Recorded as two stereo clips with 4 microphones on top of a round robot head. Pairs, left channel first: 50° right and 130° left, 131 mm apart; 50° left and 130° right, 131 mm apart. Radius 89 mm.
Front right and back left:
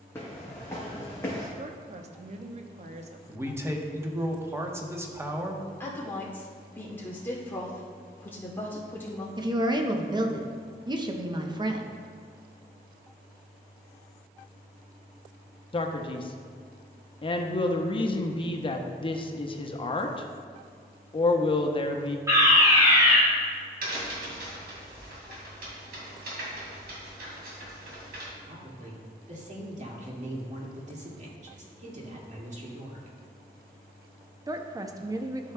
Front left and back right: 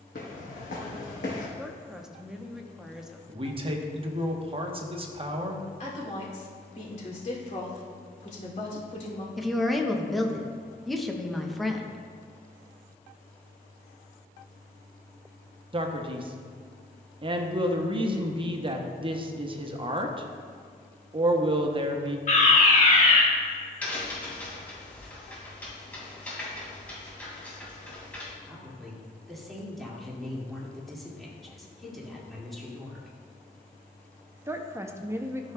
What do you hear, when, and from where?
0.1 s footsteps: 20° left, 1.6 m
1.6 s a woman speaking: 145° left, 0.9 m
3.3 s a man speaking: 165° right, 1.1 m
5.8 s a woman speaking: 25° left, 2.5 m
9.4 s a woman speaking: 145° left, 0.9 m
15.7 s a man speaking: 90° right, 0.8 m
22.3 s a fire alarm: 65° left, 3 m
23.8 s a crack: 130° left, 2.5 m
28.5 s a woman speaking: 140° left, 1.9 m
34.5 s a woman speaking: 175° left, 0.6 m